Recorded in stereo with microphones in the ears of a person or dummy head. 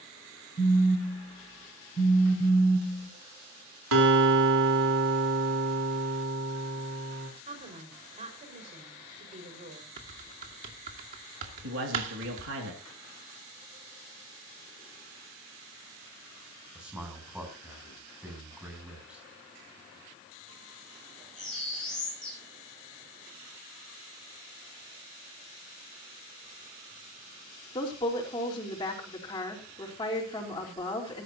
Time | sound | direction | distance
0.6 | a phone buzzing | 45° left (ahead or behind) | 1.8 m
3.9 | a guitar | 90° right | 3 m
7.5 | a woman speaking | 35° right (ahead or behind) | 5 m
10.0 | typing on a keyboard | 45° right (ahead or behind) | 2 m
11.6 | a man speaking | 55° right (ahead or behind) | 2.5 m
16.8 | a man speaking | 5° right (ahead or behind) | 9 m
21.4 | a bird | 5° left (ahead or behind) | 7.5 m
27.8 | a woman speaking | 25° left (ahead or behind) | 4 m